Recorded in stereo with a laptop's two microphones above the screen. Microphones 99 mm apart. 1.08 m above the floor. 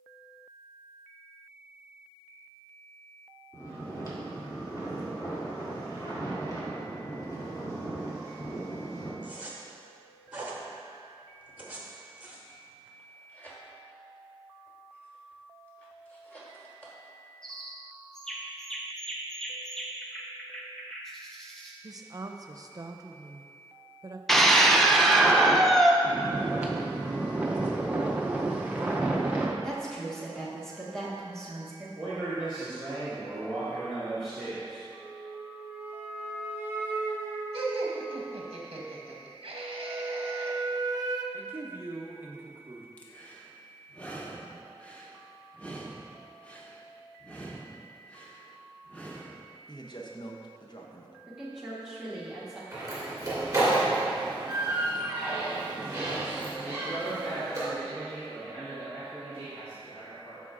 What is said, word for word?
This answer startled me, but I... That's true, said Evans, but that concerns him. We heard Missus Lang while walking around upstairs. I give you in conclusion. He had just milked the drop-in. Cricket chirped shrilly outside.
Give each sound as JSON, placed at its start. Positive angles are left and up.
{"t": 3.5, "sound": "snoring", "side_deg": 35, "distance_m": 2.0}
{"t": 9.2, "sound": "a zipper", "side_deg": -15, "distance_m": 0.9}
{"t": 13.0, "sound": "tearing paper", "side_deg": 15, "distance_m": 1.7}
{"t": 17.4, "sound": "a bird", "side_deg": 5, "distance_m": 0.6}
{"t": 21.8, "sound": "a woman speaking", "side_deg": -35, "distance_m": 0.6}
{"t": 24.3, "sound": "a scream", "side_deg": 5, "distance_m": 0.7}
{"t": 26.0, "sound": "snoring", "side_deg": -15, "distance_m": 0.6}
{"t": 29.6, "sound": "a woman speaking", "side_deg": 5, "distance_m": 1.0}
{"t": 32.0, "sound": "a man speaking", "side_deg": -5, "distance_m": 1.4}
{"t": 35.0, "sound": "a flute", "side_deg": -20, "distance_m": 0.7}
{"t": 37.5, "sound": "laughter", "side_deg": -55, "distance_m": 0.9}
{"t": 39.5, "sound": "a flute", "side_deg": -40, "distance_m": 0.6}
{"t": 41.3, "sound": "a man speaking", "side_deg": -20, "distance_m": 0.6}
{"t": 43.0, "sound": "breathing", "side_deg": 15, "distance_m": 0.8}
{"t": 49.7, "sound": "a man speaking", "side_deg": 45, "distance_m": 0.7}
{"t": 51.3, "sound": "a woman speaking", "side_deg": -5, "distance_m": 1.3}
{"t": 52.7, "sound": "a door slam", "side_deg": -30, "distance_m": 2.5}
{"t": 56.6, "sound": "a man speaking", "side_deg": 30, "distance_m": 1.5}